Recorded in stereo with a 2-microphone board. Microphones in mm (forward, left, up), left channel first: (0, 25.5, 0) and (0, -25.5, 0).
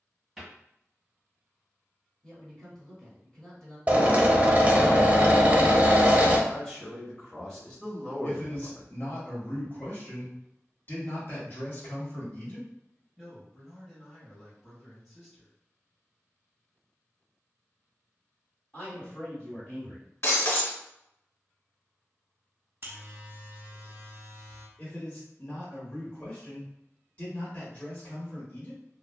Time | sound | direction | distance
0.4 | a cupboard door | centre (ahead or behind) | 1.4 m
2.2 | a man speaking | 10° left (ahead or behind) | 1.1 m
3.9 | a drill | 25° right (ahead or behind) | 0.5 m
6.5 | a man speaking | 10° left (ahead or behind) | 1.7 m
8.2 | a man speaking | 40° left (ahead or behind) | 1.1 m
13.2 | a man speaking | centre (ahead or behind) | 1.7 m
18.7 | a man speaking | 25° left (ahead or behind) | 1.5 m
20.2 | breaking glass | 50° left (ahead or behind) | 1.0 m
22.8 | a buzzer | 50° right (ahead or behind) | 0.6 m
24.8 | a man speaking | 25° left (ahead or behind) | 0.9 m